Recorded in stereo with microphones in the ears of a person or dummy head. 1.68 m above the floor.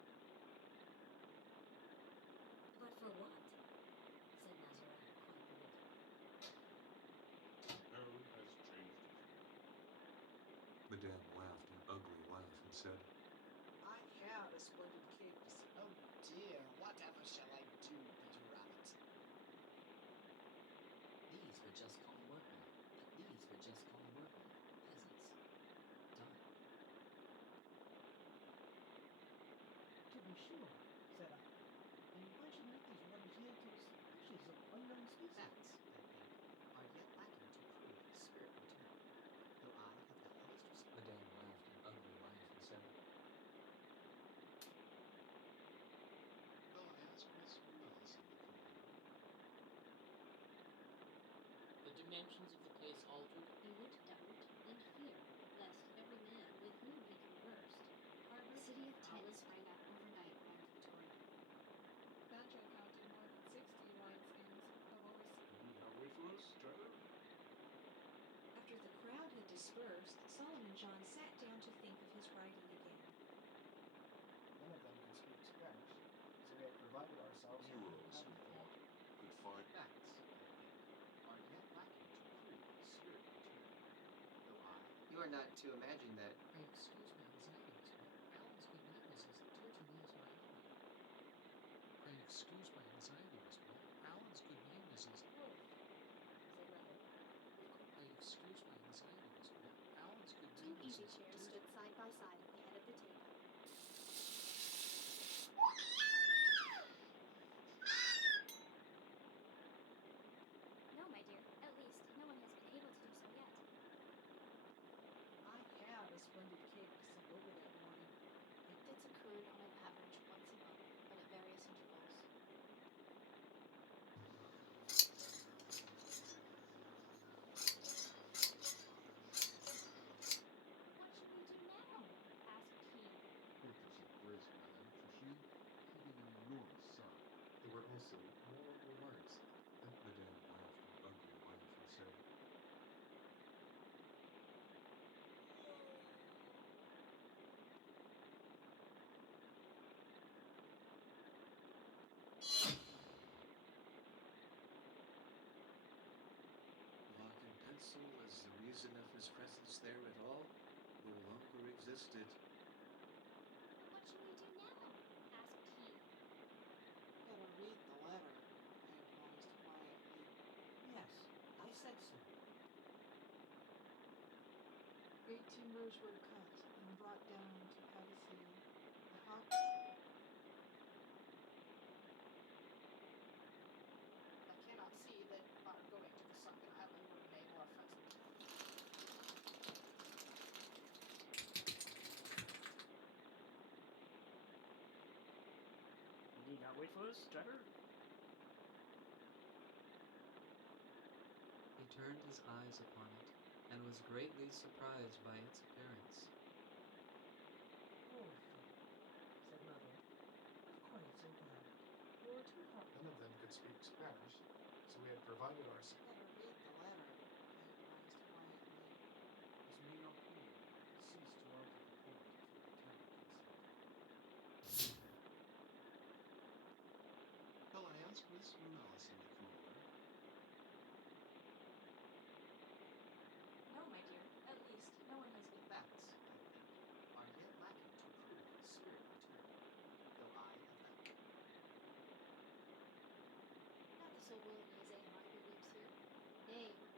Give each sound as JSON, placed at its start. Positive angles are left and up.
{"t": 2.7, "sound": "a woman speaking", "side_deg": 75, "distance_m": 1.6}
{"t": 6.4, "sound": "a microwave", "side_deg": 80, "distance_m": 1.8}
{"t": 7.9, "sound": "a man speaking", "side_deg": 60, "distance_m": 1.4}
{"t": 10.9, "sound": "a man speaking", "side_deg": -70, "distance_m": 0.8}
{"t": 13.8, "sound": "a woman speaking", "side_deg": 85, "distance_m": 1.7}
{"t": 15.8, "sound": "a man speaking", "side_deg": -50, "distance_m": 0.8}
{"t": 21.3, "sound": "a man speaking", "side_deg": 75, "distance_m": 1.3}
{"t": 23.1, "sound": "a man speaking", "side_deg": 60, "distance_m": 1.0}
{"t": 30.1, "sound": "a man speaking", "side_deg": 30, "distance_m": 0.7}
{"t": 35.4, "sound": "a man speaking", "side_deg": -85, "distance_m": 1.0}
{"t": 40.9, "sound": "a man speaking", "side_deg": -25, "distance_m": 0.8}
{"t": 44.6, "sound": "a pop", "side_deg": 70, "distance_m": 1.2}
{"t": 46.7, "sound": "a man speaking", "side_deg": 55, "distance_m": 1.5}
{"t": 51.8, "sound": "a man speaking", "side_deg": -35, "distance_m": 0.7}
{"t": 53.6, "sound": "a woman speaking", "side_deg": 40, "distance_m": 1.2}
{"t": 58.5, "sound": "a woman speaking", "side_deg": -25, "distance_m": 0.8}
{"t": 62.3, "sound": "a woman speaking", "side_deg": 40, "distance_m": 0.9}
{"t": 65.5, "sound": "a man speaking", "side_deg": -70, "distance_m": 1.0}
{"t": 68.5, "sound": "a woman speaking", "side_deg": -35, "distance_m": 0.8}
{"t": 74.6, "sound": "a man speaking", "side_deg": 35, "distance_m": 0.8}
{"t": 77.6, "sound": "a man speaking", "side_deg": 20, "distance_m": 1.0}
{"t": 79.7, "sound": "a man speaking", "side_deg": -30, "distance_m": 0.8}
{"t": 85.1, "sound": "a man speaking", "side_deg": -80, "distance_m": 0.7}
{"t": 86.5, "sound": "a man speaking", "side_deg": -5, "distance_m": 0.9}
{"t": 92.0, "sound": "a man speaking", "side_deg": 80, "distance_m": 0.5}
{"t": 95.3, "sound": "a woman speaking", "side_deg": 55, "distance_m": 1.2}
{"t": 97.9, "sound": "a man speaking", "side_deg": -25, "distance_m": 0.5}
{"t": 100.6, "sound": "a woman speaking", "side_deg": 5, "distance_m": 0.6}
{"t": 103.7, "sound": "frying", "side_deg": -45, "distance_m": 0.6}
{"t": 105.6, "sound": "a baby crying", "side_deg": -55, "distance_m": 1.4}
{"t": 108.5, "sound": "a clink", "side_deg": -5, "distance_m": 1.0}
{"t": 110.9, "sound": "a woman speaking", "side_deg": 50, "distance_m": 0.5}
{"t": 115.4, "sound": "a woman speaking", "side_deg": 15, "distance_m": 1.0}
{"t": 118.8, "sound": "a woman speaking", "side_deg": 10, "distance_m": 1.4}
{"t": 124.2, "sound": "scissors", "side_deg": 65, "distance_m": 0.6}
{"t": 130.9, "sound": "a woman speaking", "side_deg": 60, "distance_m": 0.6}
{"t": 133.6, "sound": "a man speaking", "side_deg": 65, "distance_m": 0.7}
{"t": 137.6, "sound": "a man speaking", "side_deg": 55, "distance_m": 1.4}
{"t": 140.0, "sound": "a man speaking", "side_deg": 85, "distance_m": 1.9}
{"t": 145.4, "sound": "a man speaking", "side_deg": 85, "distance_m": 2.0}
{"t": 152.4, "sound": "a thud", "side_deg": 40, "distance_m": 1.7}
{"t": 157.1, "sound": "a man speaking", "side_deg": -70, "distance_m": 0.6}
{"t": 163.8, "sound": "a woman speaking", "side_deg": -80, "distance_m": 0.9}
{"t": 167.2, "sound": "a woman speaking", "side_deg": -45, "distance_m": 0.6}
{"t": 170.8, "sound": "a man speaking", "side_deg": 30, "distance_m": 1.2}
{"t": 175.2, "sound": "a woman speaking", "side_deg": 15, "distance_m": 0.9}
{"t": 179.5, "sound": "a bell", "side_deg": 5, "distance_m": 2.0}
{"t": 184.4, "sound": "a woman speaking", "side_deg": 75, "distance_m": 1.6}
{"t": 188.1, "sound": "crumpling", "side_deg": -45, "distance_m": 0.5}
{"t": 191.3, "sound": "crushing", "side_deg": 25, "distance_m": 0.9}
{"t": 196.4, "sound": "a man speaking", "side_deg": 55, "distance_m": 0.7}
{"t": 201.8, "sound": "a man speaking", "side_deg": -85, "distance_m": 0.9}
{"t": 208.1, "sound": "a woman speaking", "side_deg": -10, "distance_m": 1.3}
{"t": 212.9, "sound": "a man speaking", "side_deg": 65, "distance_m": 1.2}
{"t": 216.0, "sound": "a woman speaking", "side_deg": 65, "distance_m": 1.4}
{"t": 219.7, "sound": "a man speaking", "side_deg": -25, "distance_m": 0.7}
{"t": 224.6, "sound": "a whoosh", "side_deg": 5, "distance_m": 0.6}
{"t": 227.7, "sound": "a man speaking", "side_deg": -35, "distance_m": 0.6}
{"t": 233.7, "sound": "a woman speaking", "side_deg": 20, "distance_m": 1.5}
{"t": 235.7, "sound": "a man speaking", "side_deg": 75, "distance_m": 1.4}
{"t": 241.1, "sound": "a finger snap", "side_deg": 40, "distance_m": 0.6}
{"t": 244.0, "sound": "a woman speaking", "side_deg": 0, "distance_m": 0.7}